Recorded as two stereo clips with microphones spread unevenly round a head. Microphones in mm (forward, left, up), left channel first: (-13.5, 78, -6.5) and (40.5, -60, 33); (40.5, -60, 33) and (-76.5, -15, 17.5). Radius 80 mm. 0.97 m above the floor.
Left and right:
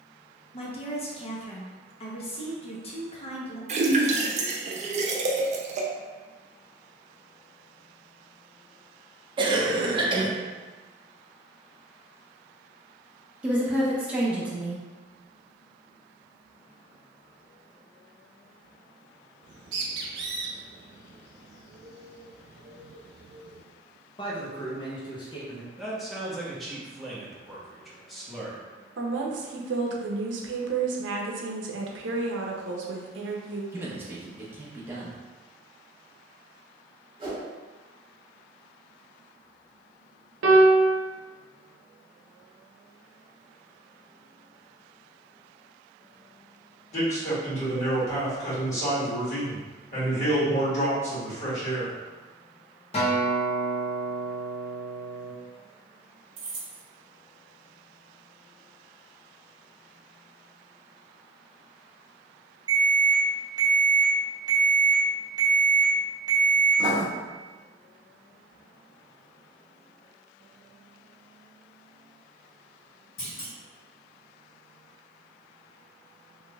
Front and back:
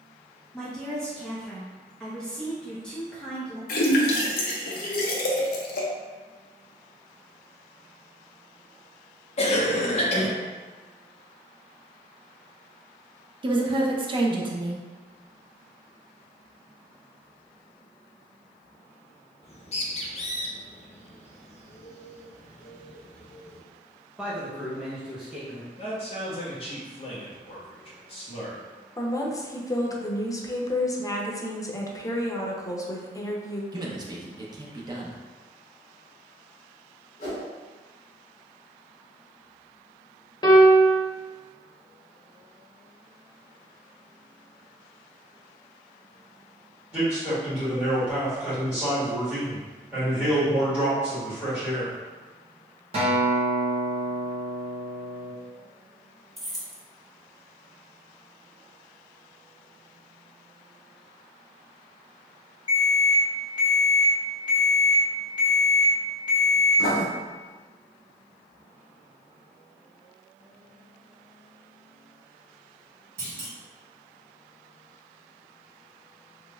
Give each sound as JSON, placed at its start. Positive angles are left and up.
{"t": 0.5, "sound": "a woman speaking", "azimuth_deg": 65, "distance_m": 0.8}
{"t": 3.7, "sound": "a splash", "azimuth_deg": -20, "distance_m": 0.5}
{"t": 9.4, "sound": "a cough", "azimuth_deg": -5, "distance_m": 0.6}
{"t": 13.4, "sound": "a woman speaking", "azimuth_deg": -160, "distance_m": 0.7}
{"t": 19.4, "sound": "a bird", "azimuth_deg": -60, "distance_m": 0.6}
{"t": 24.2, "sound": "a man speaking", "azimuth_deg": 80, "distance_m": 0.6}
{"t": 25.8, "sound": "a man speaking", "azimuth_deg": 30, "distance_m": 0.9}
{"t": 29.0, "sound": "a woman speaking", "azimuth_deg": -90, "distance_m": 0.6}
{"t": 33.7, "sound": "a man speaking", "azimuth_deg": -155, "distance_m": 0.7}
{"t": 37.2, "sound": "a whoosh", "azimuth_deg": -10, "distance_m": 1.6}
{"t": 40.4, "sound": "a piano", "azimuth_deg": -80, "distance_m": 0.7}
{"t": 46.9, "sound": "a man speaking", "azimuth_deg": 80, "distance_m": 2.0}
{"t": 52.9, "sound": "a guitar", "azimuth_deg": 135, "distance_m": 1.0}
{"t": 56.4, "sound": "keys jangling", "azimuth_deg": -110, "distance_m": 0.7}
{"t": 62.7, "sound": "an alarm", "azimuth_deg": 0, "distance_m": 0.9}
{"t": 66.8, "sound": "writing", "azimuth_deg": -15, "distance_m": 0.8}
{"t": 73.2, "sound": "a clunk", "azimuth_deg": 145, "distance_m": 1.8}